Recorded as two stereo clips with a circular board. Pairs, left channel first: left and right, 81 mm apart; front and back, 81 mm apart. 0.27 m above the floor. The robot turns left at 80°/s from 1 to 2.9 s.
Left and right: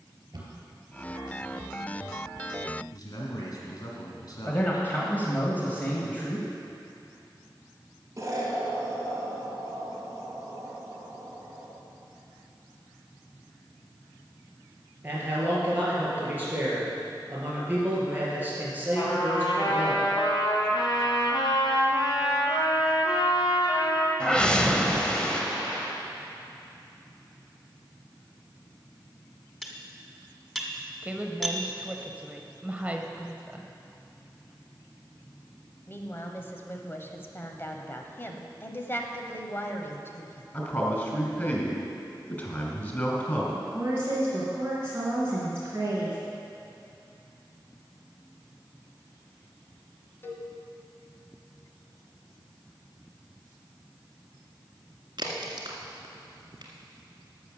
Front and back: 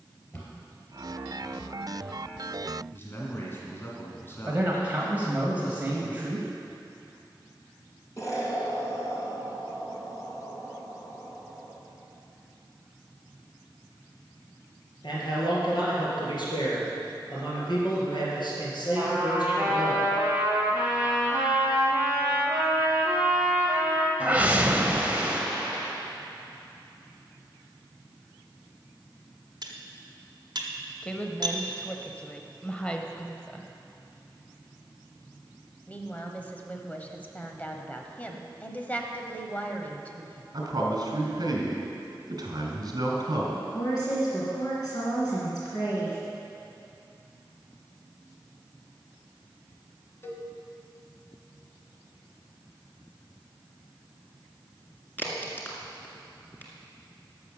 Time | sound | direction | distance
0.3 | a cupboard door | 70° right | 3.5 m
2.9 | a man speaking | 60° left | 2 m
4.5 | a man speaking | 135° left | 1.5 m
8.2 | an explosion | 45° right | 1.9 m
15.0 | a man speaking | 25° right | 4 m
18.9 | a trumpet | 115° left | 2.5 m
24.2 | a whoosh | 150° left | 1.0 m
29.6 | cutlery clinking | straight behind | 1.3 m
31.0 | a woman speaking | 50° right | 0.9 m
35.9 | a woman speaking | 55° left | 1.0 m
40.5 | a man speaking | 155° left | 2.5 m
43.5 | a woman speaking | 35° right | 2.5 m
50.2 | a cowbell | 45° left | 1.3 m
55.2 | a crack | 65° right | 1.9 m